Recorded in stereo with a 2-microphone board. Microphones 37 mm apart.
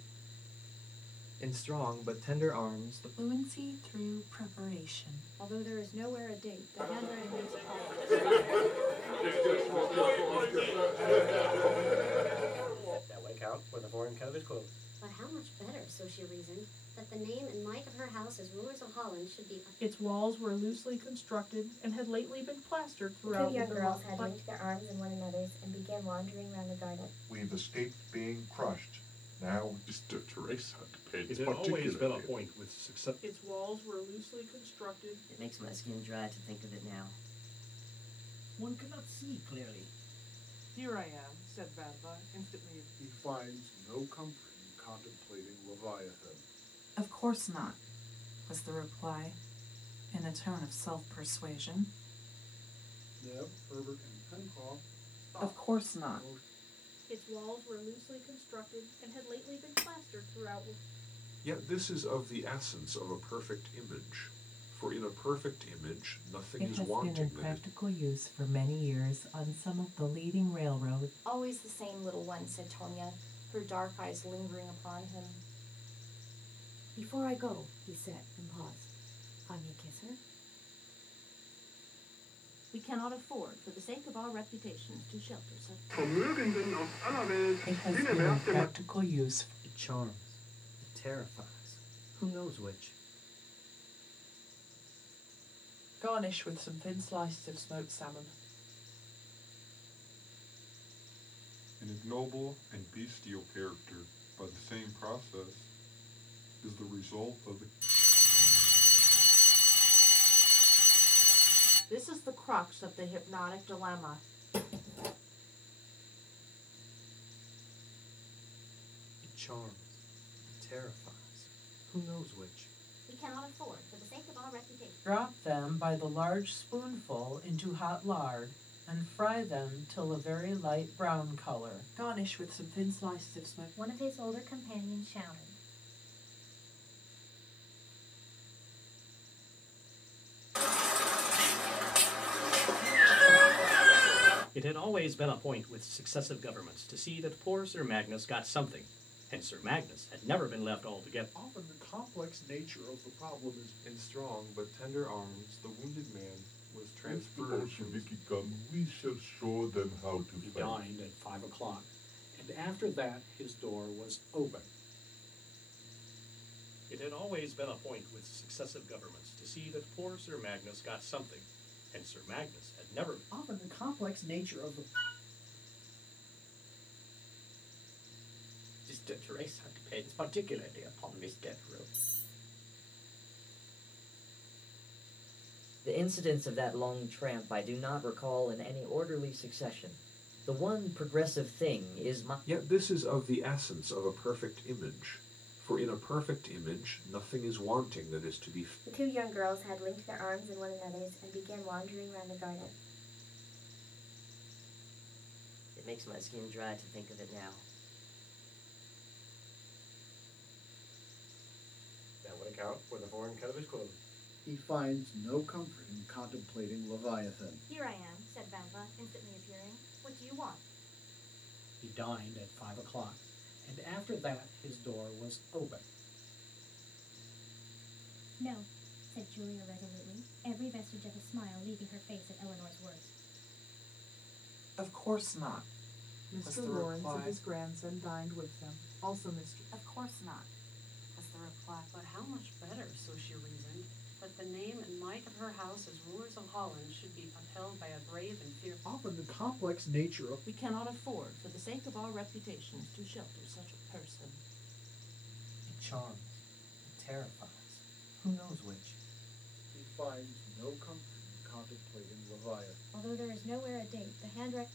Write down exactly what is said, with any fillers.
In strong but tender arms, the fluency through preparation. Although there is nowhere a date, the handwriting makes it That would account for the foreign code is closed. But how much better, so she reasoned, that the name and might of her house as rulers of Holland should be... Its walls were loosely constructed and had lately been plastered throughout. Two young girls had linked their arms in one another's and began wandering around the garden. We've escaped being crushed. Now, Mister Teresa depends. It had always been a point with success. Its walls were loosely constructed. It makes my skin dry to think of it now. One cannot see clearly. Here I am, said Vanva, instantly. He finds no comfort in contemplating Leviathan. Of course not, was the reply, in a tone of self-persuasion. Neb, Herbert, and Pencroft stopped. Of course not. Its walls were loosely constructed and had lately been plastered throughout. Yet this is of the essence of a perfect image. For in a perfect image, nothing is wanting. It has been in practical use for many years on some of the leading railroads. Always the same little one, said Tonya, her dark eyes lingering upon him. Before I go, he said, and paused. I may kiss her? We cannot afford, for the sake of our reputations, to shelter such. It has been in practical use. It charms. It terrifies. Who knows which? Garnish with some thin slices of smoked salmon. An ignoble and bestial character, by the same process, is the result of the... This is the crux of the hypnotic dilemma. It charms. It terrifies. Who knows which? We cannot afford, for the sake of our reputation. Drop them by the large spoonful into hot lard and fry them till a very light brown color. Garnish with some thin slices of smoked. One of his older companions shouted. It had always been a point with successive governments to see that poor Sir Magnus got something, and Sir Magnus had never been left altogether. Often the complex nature of the problem is... In strong but tender arms, the wounded man was transferred from... We shall show them how to fight. He dined at five o'clock, and after that his door was open. It had always been a point with successive governments to see that poor Sir Magnus got something, and Sir Magnus had never... Often the complex nature of the... Sister Teresa depends particularly upon Miss Devereux. The incidents of that long tramp I do not recall in any orderly succession. The one progressive thing is my... Yet this is of the essence of a perfect image. For in a perfect image, nothing is wanting that is to be... The two young girls had linked their arms in one another's and began wandering around the garden. It makes my skin dry to think of it now. That would account for the foreign cut of his clothes. He finds no comfort in contemplating Leviathan. Here I am, said Vanva, instantly appearing. What do you want? He dined at five o'clock, and after that his door was open. No, said Julia resolutely, every vestige of a smile leaving her face at Eleanor's words. Of course not. Mister Lawrence and his grandson dined with them. Also Mister Of course not, was the reply. But how much better, so she reasoned, that the name and might of her house as rulers of Holland should be upheld by a brave and fierce... Often the complex nature of... We cannot afford, for the sake of our reputations, to shelter such a person. It charms. It terrifies. Who knows which? He finds no comfort in contemplating Leviathan. Although there is nowhere a date, the handwriting...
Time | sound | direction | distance
1.4 | a man speaking | 5° left (ahead or behind) | 0.8 m
3.2 | a woman speaking | 10° right (ahead or behind) | 1.4 m
5.4 | a woman speaking | 5° left (ahead or behind) | 0.9 m
6.8 | laughter | 5° left (ahead or behind) | 0.8 m
13.1 | a man speaking | 20° right (ahead or behind) | 1.3 m
15.0 | a woman speaking | 20° right (ahead or behind) | 1.5 m
19.8 | a woman speaking | centre (ahead or behind) | 1.2 m
23.3 | a woman speaking | 45° right (ahead or behind) | 1.3 m
27.3 | a man speaking | 35° right (ahead or behind) | 1.8 m
29.9 | a man speaking | 15° right (ahead or behind) | 0.8 m
31.3 | a man speaking | 35° right (ahead or behind) | 1.2 m
33.2 | a woman speaking | 15° right (ahead or behind) | 1.4 m
35.3 | a man speaking | 5° right (ahead or behind) | 1.5 m
38.6 | a man speaking | 55° right (ahead or behind) | 2.5 m
40.8 | a woman speaking | 15° left (ahead or behind) | 0.8 m
43.0 | a man speaking | 5° right (ahead or behind) | 1.4 m
47.0 | a woman speaking | 5° right (ahead or behind) | 1.2 m
53.2 | a man speaking | 25° right (ahead or behind) | 1.4 m
55.4 | a woman speaking | 25° left (ahead or behind) | 1.0 m
57.1 | a woman speaking | 20° right (ahead or behind) | 0.9 m
59.8 | breaking glass | 45° right (ahead or behind) | 0.7 m
61.4 | a man speaking | 20° right (ahead or behind) | 1.1 m
66.6 | a woman speaking | 65° right (ahead or behind) | 2 m
71.2 | a woman speaking | 5° right (ahead or behind) | 1.1 m
77.0 | a woman speaking | 40° right (ahead or behind) | 1.1 m
82.7 | a woman speaking | 25° left (ahead or behind) | 0.8 m
85.9 | a man speaking | centre (ahead or behind) | 0.8 m
87.7 | a woman speaking | 15° right (ahead or behind) | 1.3 m
89.6 | a man speaking | 30° left (ahead or behind) | 0.9 m
96.0 | a woman speaking | 25° right (ahead or behind) | 1.7 m
101.8 | a man speaking | 40° right (ahead or behind) | 1.8 m
107.8 | a fire alarm | 40° right (ahead or behind) | 3 m
111.9 | a woman speaking | 20° right (ahead or behind) | 0.9 m
114.5 | a squeak | 70° right (ahead or behind) | 1.4 m
119.2 | a man speaking | 10° left (ahead or behind) | 0.9 m
123.1 | a woman speaking | 25° right (ahead or behind) | 1.3 m
125.0 | a woman speaking | 40° right (ahead or behind) | 1.6 m
132.0 | a woman speaking | 35° right (ahead or behind) | 1.8 m
133.8 | a woman speaking | 45° right (ahead or behind) | 1.7 m
140.6 | a baby crying | 20° right (ahead or behind) | 1.1 m
144.6 | a man speaking | 20° right (ahead or behind) | 0.7 m
151.3 | a man speaking | 15° left (ahead or behind) | 1.0 m
153.8 | a man speaking | 20° right (ahead or behind) | 1.2 m
157.1 | a man speaking | 40° right (ahead or behind) | 1.7 m
160.4 | a man speaking | 25° right (ahead or behind) | 1.3 m
166.9 | a man speaking | 10° left (ahead or behind) | 0.9 m
173.3 | a man speaking | 55° right (ahead or behind) | 1.3 m
174.9 | a flute | 35° left (ahead or behind) | 1.0 m
178.9 | a man speaking | 20° right (ahead or behind) | 1.2 m
181.9 | cutlery clinking | 45° right (ahead or behind) | 1.5 m
185.8 | a man speaking | 30° right (ahead or behind) | 1.0 m
192.5 | a man speaking | 40° right (ahead or behind) | 1.1 m
198.9 | a woman speaking | 55° right (ahead or behind) | 2 m
205.8 | a man speaking | 30° right (ahead or behind) | 1.0 m
212.2 | a man speaking | 35° right (ahead or behind) | 1.8 m
214.5 | a man speaking | 5° left (ahead or behind) | 0.8 m
217.7 | a woman speaking | 25° right (ahead or behind) | 1.1 m
221.8 | a man speaking | 35° left (ahead or behind) | 1.0 m
228.4 | a woman speaking | 25° right (ahead or behind) | 1.7 m
234.8 | a woman speaking | 5° right (ahead or behind) | 1.5 m
236.3 | a woman speaking | 15° right (ahead or behind) | 1.0 m
239.7 | a woman speaking | 55° right (ahead or behind) | 1.8 m
241.9 | a woman speaking | 60° right (ahead or behind) | 1.8 m
248.8 | a man speaking | 40° right (ahead or behind) | 1.0 m
250.5 | a woman speaking | 10° right (ahead or behind) | 0.8 m
255.7 | a man speaking | 50° right (ahead or behind) | 1.5 m
259.7 | a man speaking | 25° left (ahead or behind) | 0.9 m
262.9 | a woman speaking | centre (ahead or behind) | 1.2 m